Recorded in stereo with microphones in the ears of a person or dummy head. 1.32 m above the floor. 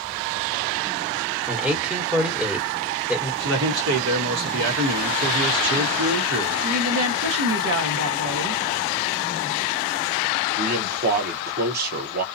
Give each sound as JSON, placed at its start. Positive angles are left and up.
{"t": 1.5, "sound": "a man speaking", "side_deg": -10, "distance_m": 0.9}
{"t": 3.4, "sound": "a man speaking", "side_deg": -65, "distance_m": 0.8}
{"t": 6.6, "sound": "a woman speaking", "side_deg": -75, "distance_m": 0.7}
{"t": 10.6, "sound": "a man speaking", "side_deg": -55, "distance_m": 0.7}